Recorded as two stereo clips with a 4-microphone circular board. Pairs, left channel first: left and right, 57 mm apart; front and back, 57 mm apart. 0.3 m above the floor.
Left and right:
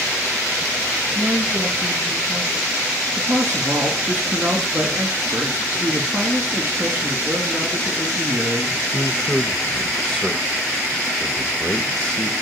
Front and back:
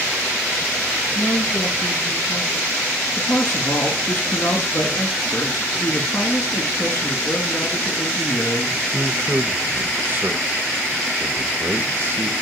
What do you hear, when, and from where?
1.1 s a woman speaking: 30° right, 4 m
3.2 s a man speaking: 35° right, 4 m
8.9 s a man speaking: 160° left, 1.1 m